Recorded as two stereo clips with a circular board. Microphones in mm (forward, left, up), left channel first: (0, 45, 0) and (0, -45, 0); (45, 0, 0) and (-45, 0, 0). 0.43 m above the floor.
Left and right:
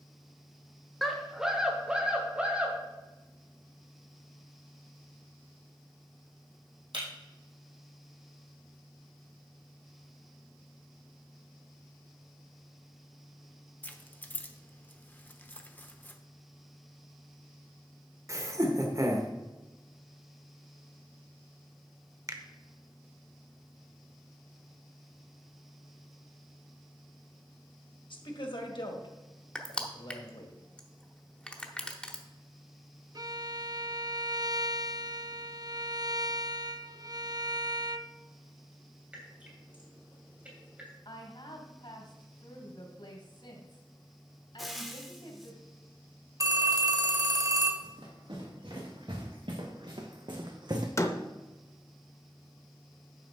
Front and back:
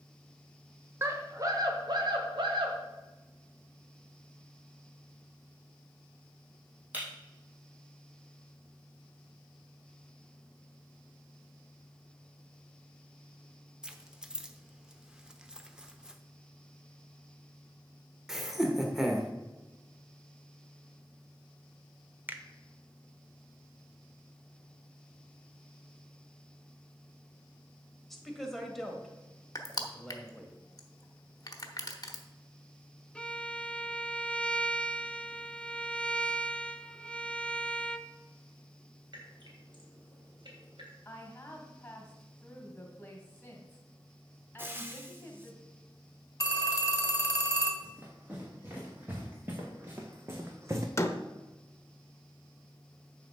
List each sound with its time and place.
1.0 s a scream: straight behind, 1.0 m; by 2.8 s 165° right, 2 m
6.9 s breaking glass: 110° right, 3 m
13.8 s keys jangling: 115° left, 0.7 m
18.3 s laughter: 100° right, 1.2 m
22.3 s a finger snap: 120° right, 0.8 m
28.1 s a woman speaking: 90° left, 1.7 m
29.6 s crushing: 20° left, 1.1 m
33.1 s a violin: 75° right, 0.5 m
39.1 s dripping: 160° right, 2.5 m
41.0 s a woman speaking: 65° left, 2.5 m
44.6 s frying: 175° right, 1.1 m
46.4 s a phone ringing: 50° right, 1.3 m
47.8 s running footsteps: 110° right, 4 m; by 50.9 s 125° right, 1.2 m
51.0 s a door slam: 45° left, 0.7 m